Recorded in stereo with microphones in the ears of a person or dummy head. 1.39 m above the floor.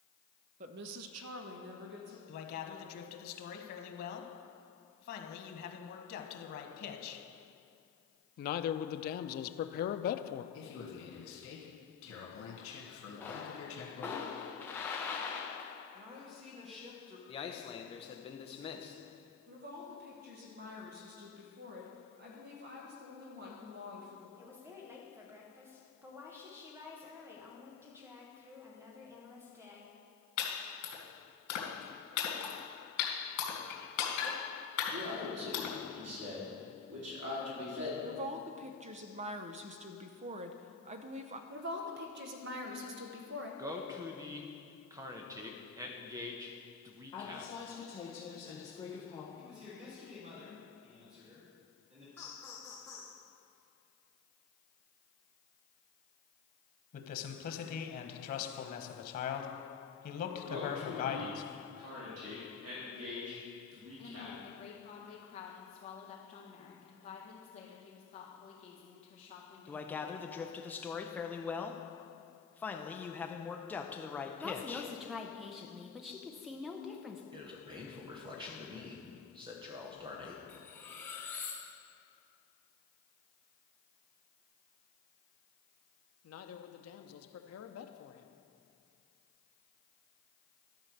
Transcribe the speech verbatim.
But Missus Charlie never gets it. Do I gather the drift of the story fairly well? Finally, you have him worked up to the right pitch. Neither would the damsels prepare a bet for. If you have made a mistake, tear a blank check from the back of your checkbook. I've seen a ship to... The Icelanders had been dismissed. But of all the pictures and mirrors who stood before it, I believe I was the only one who longed for... It was very late for breakfast, but why should she rise early only to drag through another endless day? He said, which are to be fed. Of all the pictures admirers who stood before it, I believe I... Of all the pictures admirers who stood before it... Go to the carnatic and engage three Add the sliced potatoes and a sprig of hop. He was here yesterday, Mother, he answered her. And the... With the simplicity and trustfulness of a child, he looked to her for guidance. Carnatic and engage three cats. Swallowed up John Merrick, and five minutes later he was thoughtfully gazing into a shop window. Do I gather the drift of the story fairly well? Finally, you have him worked up to the right pitch. Graciosa tried patiently, but she could see no difference. It is a painful reflection to me, said Charles Darnay. Neither would the damsels prepare a bet for him.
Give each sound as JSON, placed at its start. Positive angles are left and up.
{"t": 0.6, "sound": "a woman speaking", "side_deg": -40, "distance_m": 0.5}
{"t": 2.3, "sound": "a man speaking", "side_deg": 55, "distance_m": 1.2}
{"t": 8.4, "sound": "a man speaking", "side_deg": 55, "distance_m": 0.5}
{"t": 10.5, "sound": "a man speaking", "side_deg": 75, "distance_m": 2.0}
{"t": 13.2, "sound": "a pop", "side_deg": 5, "distance_m": 1.2}
{"t": 15.9, "sound": "a woman speaking", "side_deg": -40, "distance_m": 1.7}
{"t": 17.3, "sound": "a man speaking", "side_deg": 25, "distance_m": 0.9}
{"t": 19.5, "sound": "a woman speaking", "side_deg": -55, "distance_m": 1.5}
{"t": 24.4, "sound": "a woman speaking", "side_deg": -15, "distance_m": 1.4}
{"t": 30.4, "sound": "chopping", "side_deg": 70, "distance_m": 2.5}
{"t": 34.9, "sound": "a man speaking", "side_deg": -85, "distance_m": 3.5}
{"t": 38.0, "sound": "a woman speaking", "side_deg": -40, "distance_m": 0.5}
{"t": 41.5, "sound": "a woman speaking", "side_deg": -60, "distance_m": 1.0}
{"t": 43.6, "sound": "a man speaking", "side_deg": -20, "distance_m": 0.9}
{"t": 47.1, "sound": "a woman speaking", "side_deg": 20, "distance_m": 1.2}
{"t": 49.4, "sound": "a man speaking", "side_deg": -45, "distance_m": 3.0}
{"t": 52.2, "sound": "laughter", "side_deg": 5, "distance_m": 1.9}
{"t": 56.9, "sound": "a man speaking", "side_deg": 50, "distance_m": 1.1}
{"t": 60.5, "sound": "a man speaking", "side_deg": -85, "distance_m": 2.0}
{"t": 64.0, "sound": "a woman speaking", "side_deg": 35, "distance_m": 1.9}
{"t": 69.7, "sound": "a man speaking", "side_deg": 5, "distance_m": 0.6}
{"t": 74.4, "sound": "a woman speaking", "side_deg": -5, "distance_m": 0.7}
{"t": 77.3, "sound": "a man speaking", "side_deg": -25, "distance_m": 0.9}
{"t": 80.5, "sound": "cutlery clinking", "side_deg": 5, "distance_m": 0.8}
{"t": 86.2, "sound": "a man speaking", "side_deg": 80, "distance_m": 0.9}